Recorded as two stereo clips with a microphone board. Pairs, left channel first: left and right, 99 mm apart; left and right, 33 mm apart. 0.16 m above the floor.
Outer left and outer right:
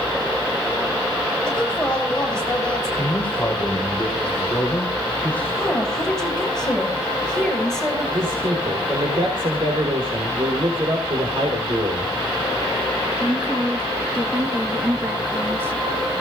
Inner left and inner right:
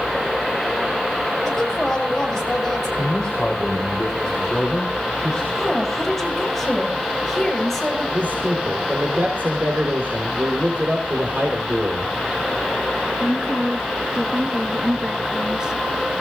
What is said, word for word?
I think for all I want is they'll dance. In this part of the building, yeah, how did you get here? Here, inside the... It's simple. From the depths of Desert Ocean, we lift it up to the height of the earth. Thank you.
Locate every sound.
1.4 s a woman speaking: 10° left (ahead or behind), 6.5 m
3.0 s a man speaking: 15° left (ahead or behind), 5 m
5.5 s a woman speaking: 5° left (ahead or behind), 8.5 m
8.1 s a man speaking: 65° right (ahead or behind), 4.5 m
13.2 s a woman speaking: 20° right (ahead or behind), 1.8 m